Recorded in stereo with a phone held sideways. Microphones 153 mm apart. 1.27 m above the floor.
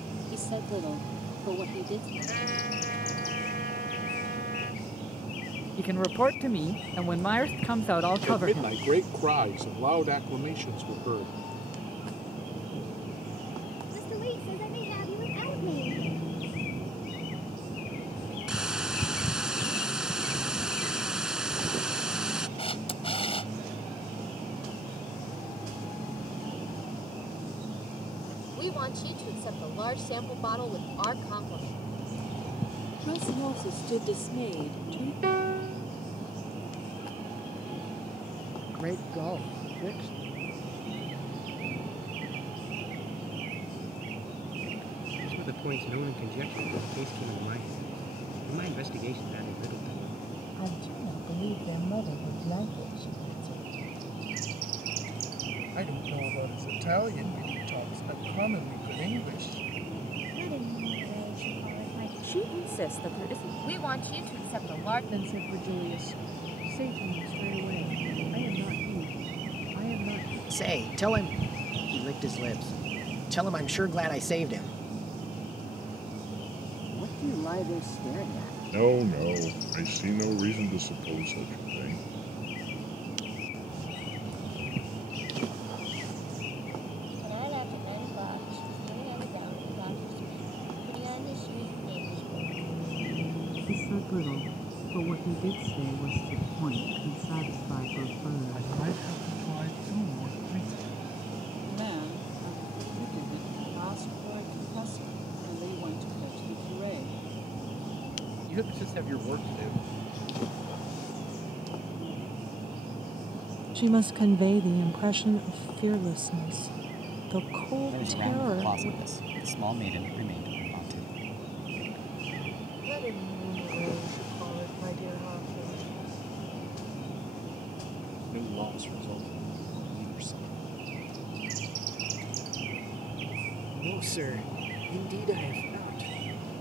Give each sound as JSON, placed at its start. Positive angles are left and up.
{"t": 0.3, "sound": "a woman speaking", "side_deg": -40}
{"t": 2.2, "sound": "a trumpet", "side_deg": -75}
{"t": 5.8, "sound": "a man speaking", "side_deg": 10}
{"t": 8.3, "sound": "a man speaking", "side_deg": -50}
{"t": 13.9, "sound": "a woman speaking", "side_deg": 50}
{"t": 18.5, "sound": "a hiss", "side_deg": -5}
{"t": 22.6, "sound": "a camera shutter", "side_deg": 35}
{"t": 28.6, "sound": "a woman speaking", "side_deg": 25}
{"t": 33.0, "sound": "a woman speaking", "side_deg": 35}
{"t": 35.2, "sound": "a piano", "side_deg": -65}
{"t": 38.6, "sound": "a man speaking", "side_deg": -5}
{"t": 45.2, "sound": "a man speaking", "side_deg": -80}
{"t": 50.6, "sound": "a woman speaking", "side_deg": 30}
{"t": 55.8, "sound": "a woman speaking", "side_deg": -80}
{"t": 60.4, "sound": "a woman speaking", "side_deg": -65}
{"t": 62.2, "sound": "a woman speaking", "side_deg": 15}
{"t": 63.6, "sound": "a woman speaking", "side_deg": 10}
{"t": 65.1, "sound": "a woman speaking", "side_deg": -65}
{"t": 70.5, "sound": "a man speaking", "side_deg": 0}
{"t": 76.9, "sound": "a man speaking", "side_deg": 20}
{"t": 78.7, "sound": "a man speaking", "side_deg": -70}
{"t": 87.2, "sound": "a woman speaking", "side_deg": -35}
{"t": 93.7, "sound": "a woman speaking", "side_deg": 15}
{"t": 98.5, "sound": "a man speaking", "side_deg": -10}
{"t": 101.7, "sound": "a woman speaking", "side_deg": -40}
{"t": 108.5, "sound": "a man speaking", "side_deg": -75}
{"t": 113.8, "sound": "a woman speaking", "side_deg": -30}
{"t": 117.9, "sound": "a man speaking", "side_deg": -45}
{"t": 122.9, "sound": "a woman speaking", "side_deg": -25}
{"t": 128.3, "sound": "a man speaking", "side_deg": -55}
{"t": 133.8, "sound": "a man speaking", "side_deg": -60}